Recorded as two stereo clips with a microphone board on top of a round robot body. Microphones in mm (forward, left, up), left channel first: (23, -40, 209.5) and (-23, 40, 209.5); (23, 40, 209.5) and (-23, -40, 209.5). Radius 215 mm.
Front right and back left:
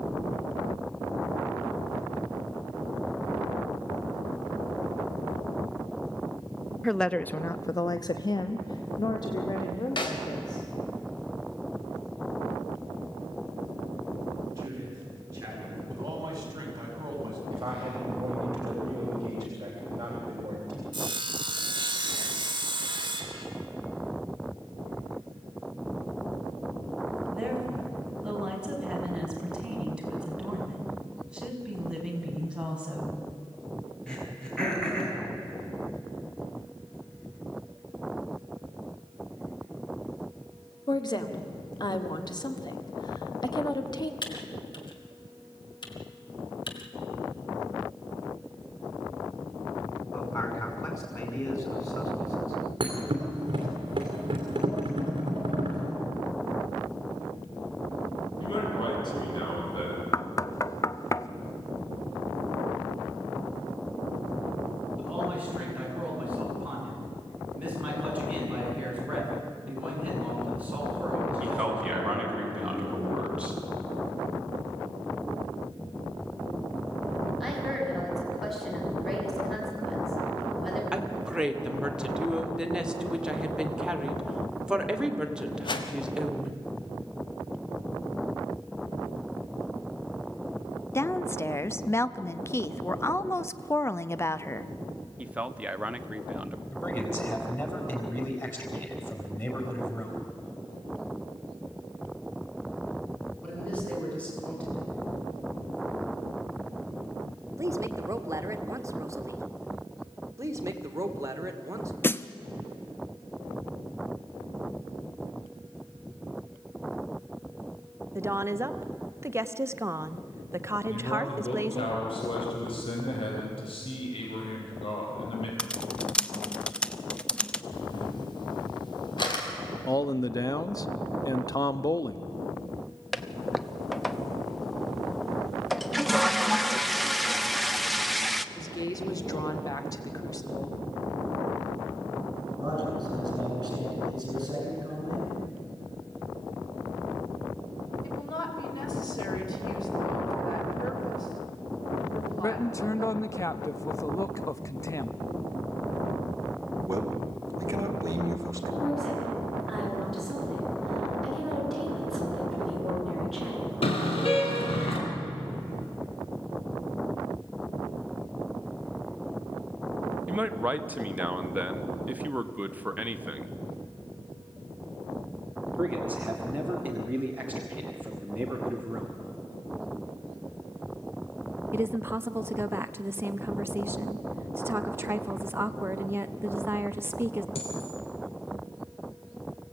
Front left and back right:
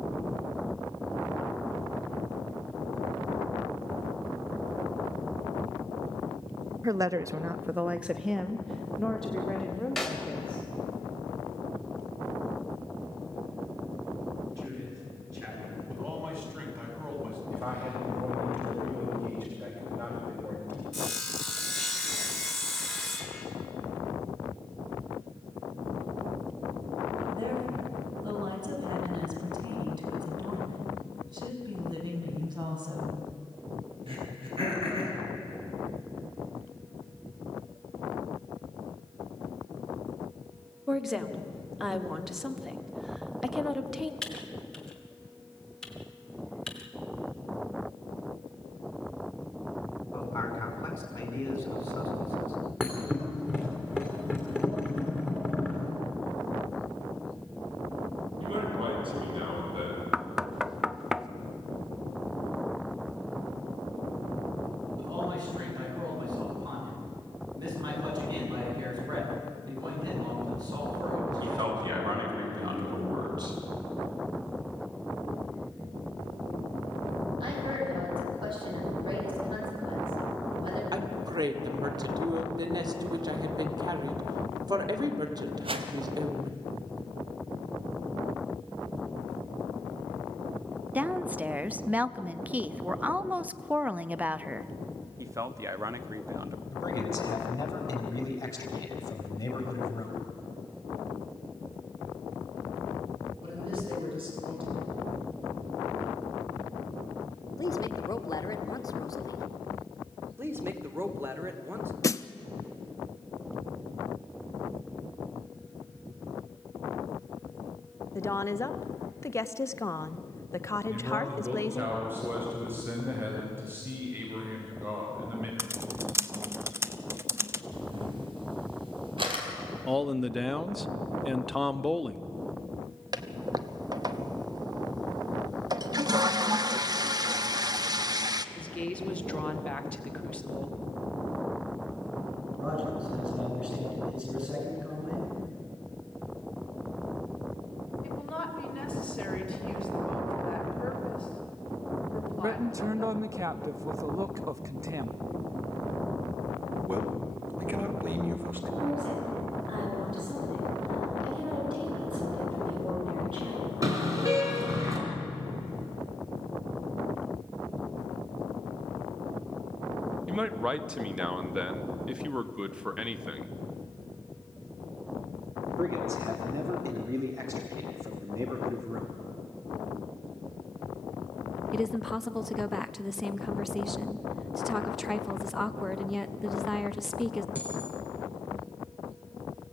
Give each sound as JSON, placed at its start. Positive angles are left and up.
{"t": 6.8, "sound": "a woman speaking", "azimuth_deg": -150, "distance_m": 0.8}
{"t": 10.0, "sound": "a snare drum", "azimuth_deg": -30, "distance_m": 2.5}
{"t": 14.6, "sound": "a man speaking", "azimuth_deg": 180, "distance_m": 10.0}
{"t": 15.9, "sound": "a man speaking", "azimuth_deg": 170, "distance_m": 6.5}
{"t": 17.5, "sound": "a man speaking", "azimuth_deg": 175, "distance_m": 3.5}
{"t": 20.9, "sound": "sawing", "azimuth_deg": 145, "distance_m": 2.5}
{"t": 27.3, "sound": "a woman speaking", "azimuth_deg": -160, "distance_m": 5.0}
{"t": 34.1, "sound": "throat clearing", "azimuth_deg": -140, "distance_m": 6.0}
{"t": 40.9, "sound": "a woman speaking", "azimuth_deg": -35, "distance_m": 2.0}
{"t": 44.2, "sound": "typing on a keyboard", "azimuth_deg": -25, "distance_m": 2.0}
{"t": 50.1, "sound": "a man speaking", "azimuth_deg": -5, "distance_m": 5.5}
{"t": 52.8, "sound": "a thud", "azimuth_deg": 160, "distance_m": 3.0}
{"t": 58.4, "sound": "a man speaking", "azimuth_deg": -95, "distance_m": 9.0}
{"t": 60.1, "sound": "knocking", "azimuth_deg": -40, "distance_m": 0.8}
{"t": 65.0, "sound": "a man speaking", "azimuth_deg": -165, "distance_m": 7.5}
{"t": 71.4, "sound": "a man speaking", "azimuth_deg": -160, "distance_m": 5.0}
{"t": 77.4, "sound": "a woman speaking", "azimuth_deg": -150, "distance_m": 6.0}
{"t": 80.9, "sound": "a woman speaking", "azimuth_deg": -160, "distance_m": 2.0}
{"t": 85.6, "sound": "a whoosh", "azimuth_deg": -95, "distance_m": 0.7}
{"t": 91.0, "sound": "a woman speaking", "azimuth_deg": -65, "distance_m": 0.8}
{"t": 95.2, "sound": "a man speaking", "azimuth_deg": -165, "distance_m": 1.2}
{"t": 96.7, "sound": "a man speaking", "azimuth_deg": 0, "distance_m": 4.5}
{"t": 103.4, "sound": "a man speaking", "azimuth_deg": -135, "distance_m": 8.0}
{"t": 107.6, "sound": "a woman speaking", "azimuth_deg": 80, "distance_m": 1.6}
{"t": 110.4, "sound": "a woman speaking", "azimuth_deg": 175, "distance_m": 2.0}
{"t": 112.0, "sound": "a snare drum", "azimuth_deg": 5, "distance_m": 0.8}
{"t": 118.2, "sound": "a woman speaking", "azimuth_deg": 90, "distance_m": 1.0}
{"t": 120.9, "sound": "a man speaking", "azimuth_deg": -55, "distance_m": 3.5}
{"t": 125.6, "sound": "typing on a keyboard", "azimuth_deg": -125, "distance_m": 1.0}
{"t": 127.7, "sound": "a camera shutter", "azimuth_deg": -95, "distance_m": 3.5}
{"t": 129.9, "sound": "a man speaking", "azimuth_deg": -30, "distance_m": 1.0}
{"t": 133.1, "sound": "a toilet flushing", "azimuth_deg": -150, "distance_m": 1.1}
{"t": 138.6, "sound": "a woman speaking", "azimuth_deg": -15, "distance_m": 2.0}
{"t": 142.6, "sound": "a man speaking", "azimuth_deg": 160, "distance_m": 6.5}
{"t": 148.0, "sound": "a woman speaking", "azimuth_deg": -20, "distance_m": 4.0}
{"t": 152.4, "sound": "a man speaking", "azimuth_deg": -90, "distance_m": 0.8}
{"t": 156.9, "sound": "a man speaking", "azimuth_deg": 170, "distance_m": 2.0}
{"t": 158.8, "sound": "a woman speaking", "azimuth_deg": -150, "distance_m": 9.5}
{"t": 163.8, "sound": "a car horn", "azimuth_deg": -70, "distance_m": 4.0}
{"t": 170.3, "sound": "a man speaking", "azimuth_deg": 170, "distance_m": 1.4}
{"t": 175.7, "sound": "a man speaking", "azimuth_deg": -170, "distance_m": 2.0}
{"t": 181.7, "sound": "a woman speaking", "azimuth_deg": 155, "distance_m": 0.9}
{"t": 187.6, "sound": "a dropped coin", "azimuth_deg": -50, "distance_m": 2.5}